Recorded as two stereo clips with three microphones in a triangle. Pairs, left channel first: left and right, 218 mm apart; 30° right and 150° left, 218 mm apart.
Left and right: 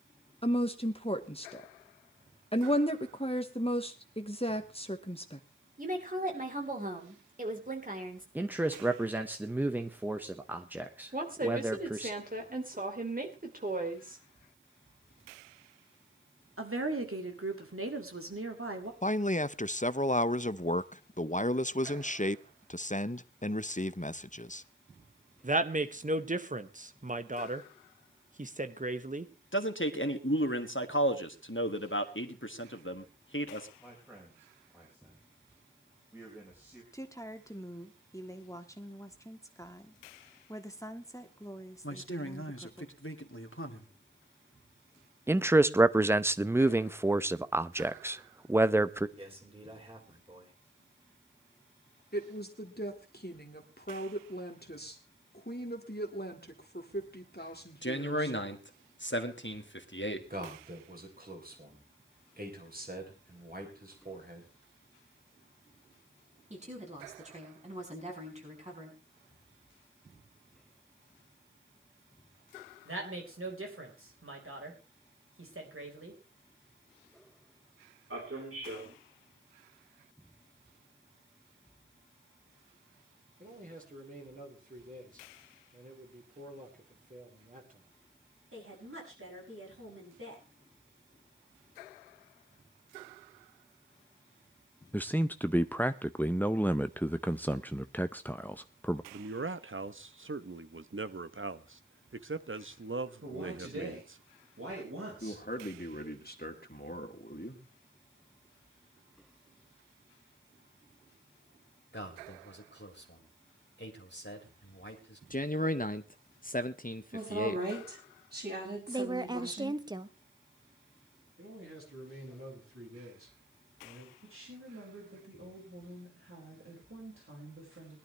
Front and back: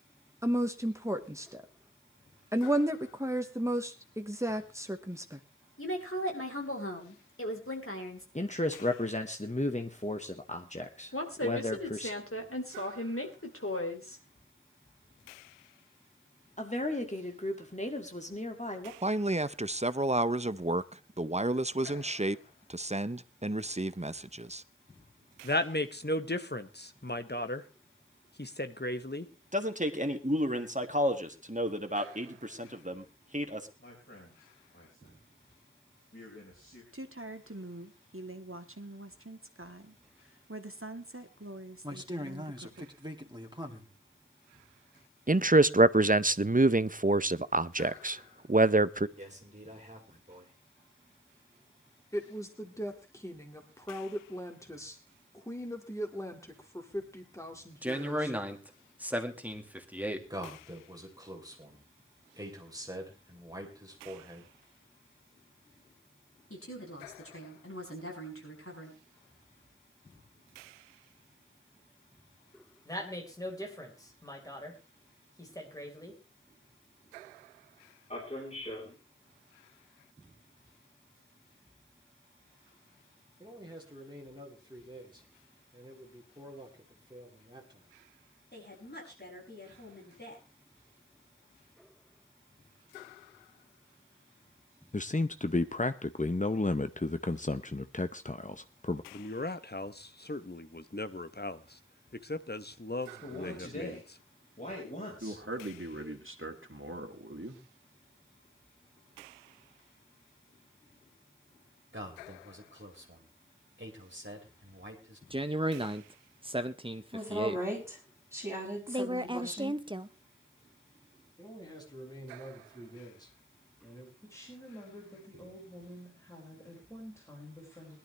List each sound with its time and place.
0.4 s a woman speaking: 90° left, 0.9 m
5.8 s a woman speaking: 40° right, 3.5 m
8.3 s a man speaking: 15° right, 1.0 m
11.1 s a woman speaking: 40° right, 2.5 m
16.6 s a woman speaking: 90° right, 1.9 m
19.0 s a man speaking: 115° left, 0.5 m
25.4 s a woman speaking: 45° right, 1.0 m
29.5 s a man speaking: 100° left, 1.6 m
33.8 s a man speaking: 10° right, 4 m
36.9 s a woman speaking: 165° left, 1.5 m
41.8 s a man speaking: 80° left, 2.0 m
45.3 s a man speaking: 165° right, 0.5 m
49.2 s a man speaking: 155° right, 4 m
52.1 s a woman speaking: 45° left, 1.7 m
57.8 s a man speaking: 70° left, 1.9 m
60.3 s a man speaking: 135° right, 3.5 m
66.5 s a woman speaking: 30° right, 6.5 m
72.8 s a woman speaking: 105° right, 4 m
78.1 s a man speaking: 90° right, 3.5 m
83.4 s a man speaking: 140° right, 3 m
88.5 s a woman speaking: 70° right, 6.5 m
94.9 s a man speaking: 10° left, 0.5 m
99.1 s a man speaking: 70° right, 0.8 m
103.2 s a man speaking: 80° right, 4.5 m
105.2 s a man speaking: 130° left, 1.8 m
111.9 s a man speaking: 120° left, 2.5 m
115.3 s a man speaking: 100° left, 0.6 m
117.1 s a woman speaking: 130° right, 7 m
118.9 s a woman speaking: 150° right, 0.8 m
121.4 s a man speaking: 100° right, 6 m
124.2 s a woman speaking: 105° right, 5 m